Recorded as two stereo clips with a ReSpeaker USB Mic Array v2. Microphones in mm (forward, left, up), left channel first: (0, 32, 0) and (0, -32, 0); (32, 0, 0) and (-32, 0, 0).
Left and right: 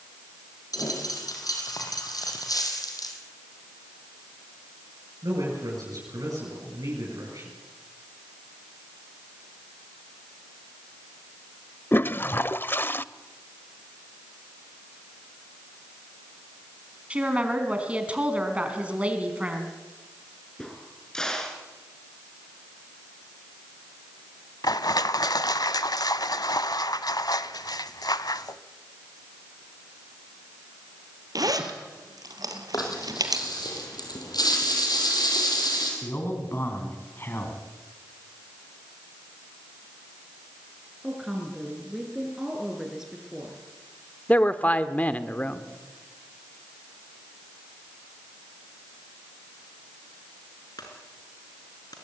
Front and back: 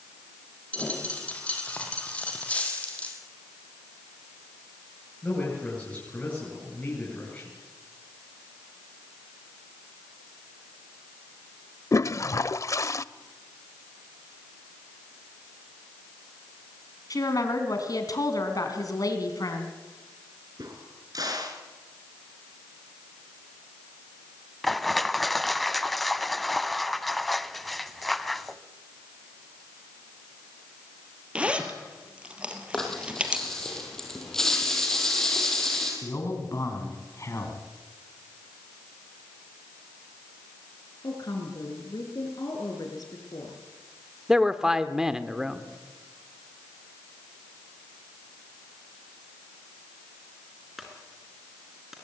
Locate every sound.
0.7 s a dropped coin: 70° left, 4.5 m
5.2 s a man speaking: 70° right, 8 m
11.9 s a toilet flushing: 35° left, 0.5 m
17.1 s a woman speaking: 20° right, 3.5 m
20.6 s a crack: 170° left, 3.5 m
24.6 s crushing: 90° left, 0.8 m
31.4 s a zipper: 105° right, 3 m
32.7 s a rattle: 85° left, 6 m
36.0 s a man speaking: 40° left, 3.5 m
41.0 s a woman speaking: 5° right, 5.5 m
44.3 s a man speaking: 110° left, 1.2 m
50.8 s a clunk: 95° left, 5 m